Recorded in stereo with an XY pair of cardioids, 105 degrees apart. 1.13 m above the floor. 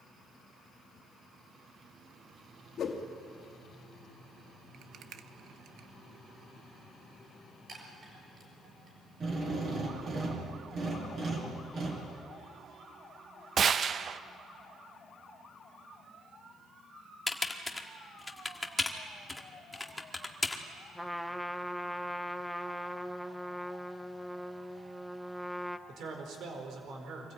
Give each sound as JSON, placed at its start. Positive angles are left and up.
{"t": 2.8, "sound": "a whoosh", "azimuth_deg": 60, "distance_m": 2.0}
{"t": 4.7, "sound": "a rattle", "azimuth_deg": -70, "distance_m": 0.9}
{"t": 7.7, "sound": "a chime", "azimuth_deg": -45, "distance_m": 7.0}
{"t": 9.2, "sound": "a drill", "azimuth_deg": -45, "distance_m": 5.5}
{"t": 13.6, "sound": "a gunshot", "azimuth_deg": -45, "distance_m": 0.6}
{"t": 17.3, "sound": "typing on a keyboard", "azimuth_deg": 15, "distance_m": 1.7}
{"t": 20.9, "sound": "a trumpet", "azimuth_deg": 0, "distance_m": 0.9}
{"t": 25.9, "sound": "a man speaking", "azimuth_deg": -65, "distance_m": 4.5}